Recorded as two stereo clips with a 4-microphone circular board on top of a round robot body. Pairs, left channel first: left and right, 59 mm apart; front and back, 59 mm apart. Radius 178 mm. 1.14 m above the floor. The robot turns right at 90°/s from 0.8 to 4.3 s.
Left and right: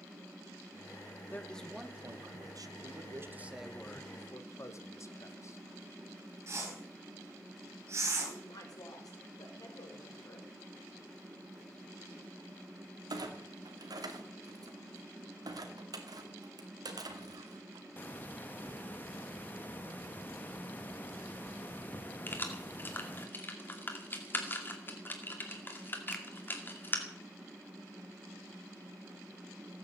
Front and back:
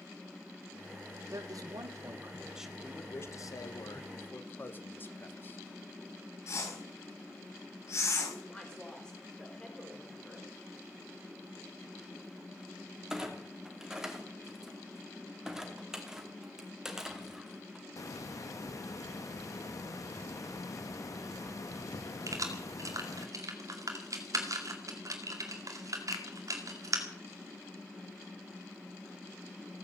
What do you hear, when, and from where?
1.3 s a man speaking: 145° left, 2 m; by 5.6 s 55° left, 2 m
6.5 s a whoosh: 45° right, 2.5 m
8.4 s a woman speaking: 75° left, 5.5 m
13.1 s a clunk: 100° right, 2.5 m
18.0 s a hiss: 30° left, 2 m
22.3 s keys jangling: 145° left, 2 m
26.1 s a finger snap: straight ahead, 1.9 m